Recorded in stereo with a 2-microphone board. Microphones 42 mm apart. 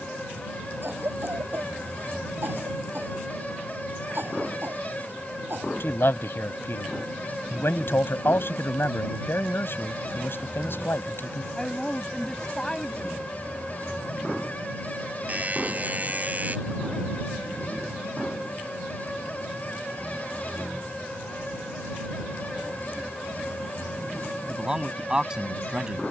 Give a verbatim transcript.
She loved to hear of Peter, and Wendy told her all she could remember of the very nursery in which the famous flight had taken place. I rose and defied him. Along with the oxen and the drudges,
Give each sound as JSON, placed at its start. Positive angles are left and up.
{"t": 0.8, "sound": "a cough", "side_deg": -55}
{"t": 5.8, "sound": "a man speaking", "side_deg": 60}
{"t": 11.6, "sound": "a woman speaking", "side_deg": 15}
{"t": 15.3, "sound": "a buzzer", "side_deg": -35}
{"t": 24.5, "sound": "a man speaking", "side_deg": -15}